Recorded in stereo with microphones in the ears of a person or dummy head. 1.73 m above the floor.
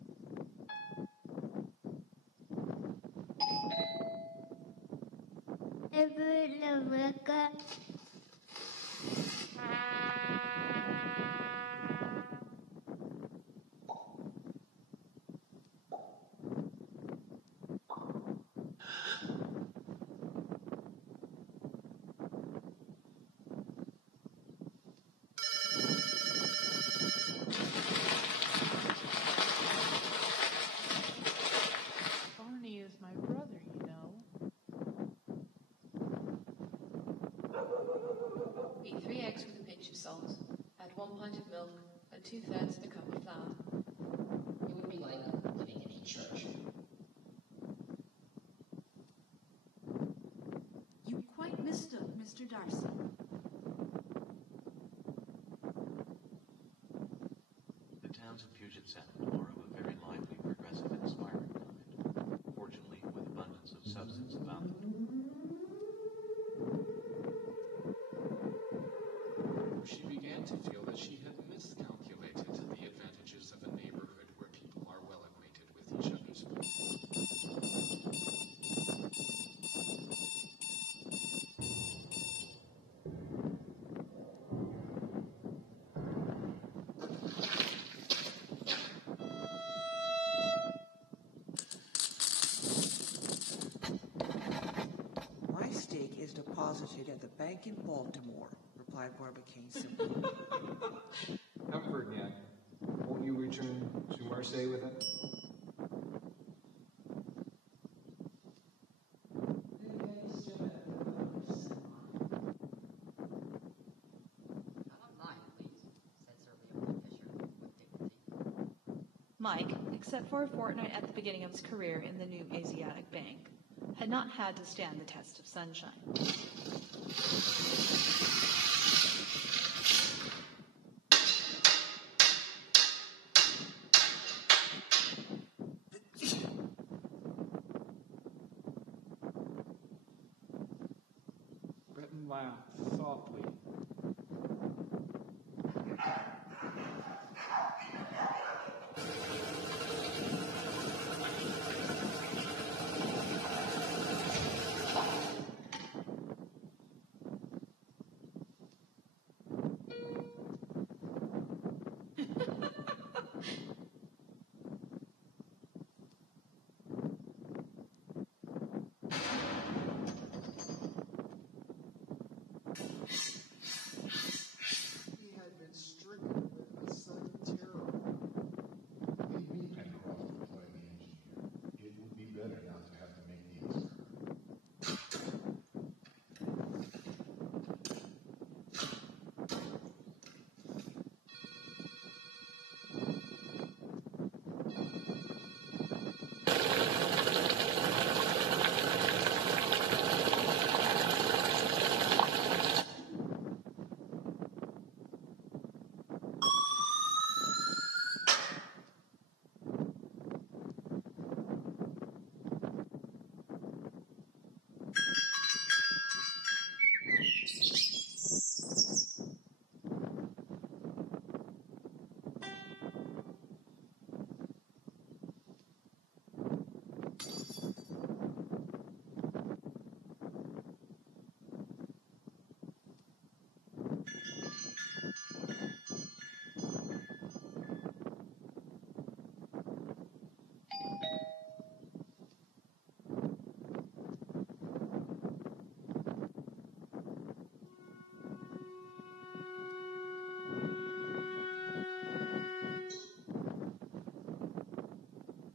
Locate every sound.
0.7 s a piano: 65° left (ahead or behind), 1.5 m
3.4 s a doorbell: 20° right (ahead or behind), 8 m
5.9 s singing: 55° left (ahead or behind), 0.5 m
7.6 s tearing paper: 10° left (ahead or behind), 1.6 m
9.6 s a trumpet: 35° right (ahead or behind), 0.7 m
13.9 s a pop: 45° right (ahead or behind), 7.5 m
18.8 s a gasp: 15° right (ahead or behind), 1.0 m
25.4 s a ringtone: 60° right (ahead or behind), 3.5 m
27.5 s crumpling: 20° left (ahead or behind), 0.7 m
32.4 s a woman speaking: centre (ahead or behind), 0.6 m
37.5 s a dog barking: 30° right (ahead or behind), 1.4 m
38.8 s a woman speaking: centre (ahead or behind), 3 m
44.7 s a man speaking: 50° right (ahead or behind), 6.5 m
51.0 s a woman speaking: 70° left (ahead or behind), 0.9 m
58.0 s a man speaking: 10° left (ahead or behind), 2.5 m
63.9 s a whoosh: 60° left (ahead or behind), 2.5 m
69.8 s a man speaking: 75° right (ahead or behind), 2.5 m
76.6 s an alarm clock: 35° left (ahead or behind), 1.2 m
81.6 s footsteps: 55° right (ahead or behind), 5.5 m; by 86.7 s 70° right (ahead or behind), 8.5 m
87.0 s footsteps: 20° right (ahead or behind), 4 m; by 88.9 s 30° right (ahead or behind), 3 m
89.2 s a violin: 5° right (ahead or behind), 1.4 m
91.6 s frying: 65° left (ahead or behind), 1.3 m
93.8 s writing: 5° right (ahead or behind), 0.6 m
95.5 s a woman speaking: 55° left (ahead or behind), 0.8 m
99.7 s a giggle: 25° left (ahead or behind), 2 m
101.7 s a man speaking: 15° right (ahead or behind), 2 m
105.0 s a bell: 50° right (ahead or behind), 1.5 m
109.8 s a woman speaking: 85° right, 8.5 m
114.9 s a man speaking: 80° right, 3 m
119.4 s a woman speaking: 25° right (ahead or behind), 0.9 m
126.2 s tearing paper: 30° right (ahead or behind), 8 m
131.1 s hammering: 75° right (ahead or behind), 1.2 m
135.9 s a sneeze: 85° left, 1.0 m
141.9 s a man speaking: 35° right (ahead or behind), 1.1 m
145.7 s a dog barking: 55° right (ahead or behind), 8.5 m
149.0 s boiling: 20° right (ahead or behind), 6.5 m
154.3 s a thud: 55° right (ahead or behind), 8 m
159.9 s a piano: 55° left (ahead or behind), 3 m
162.2 s a giggle: 45° right (ahead or behind), 1.0 m
169.1 s a gunshot: 40° left (ahead or behind), 3.5 m
172.8 s a bird: 15° left (ahead or behind), 1.6 m
175.2 s a woman speaking: 15° left (ahead or behind), 2.5 m
179.2 s a man speaking: 30° right (ahead or behind), 4 m
184.8 s a camera shutter: 65° right (ahead or behind), 7.5 m
191.3 s a ringtone: 35° right (ahead or behind), 10 m
196.5 s boiling: 25° right (ahead or behind), 0.6 m
202.9 s a whoosh: 45° right (ahead or behind), 3 m
206.4 s a siren: 70° right (ahead or behind), 8 m; by 208.2 s 60° right (ahead or behind), 8.5 m
208.3 s a clap: 55° right (ahead or behind), 3 m
214.9 s a doorbell: 80° left, 1.4 m
216.8 s a bird: 15° right (ahead or behind), 0.5 m
222.4 s a guitar: 10° right (ahead or behind), 2.5 m
227.2 s keys jangling: 5° right (ahead or behind), 3.5 m
234.1 s a doorbell: 40° right (ahead or behind), 9.5 m
240.7 s a doorbell: 5° right (ahead or behind), 2.5 m
247.6 s a flute: 30° left (ahead or behind), 5.5 m
252.9 s a cowbell: 70° right (ahead or behind), 9 m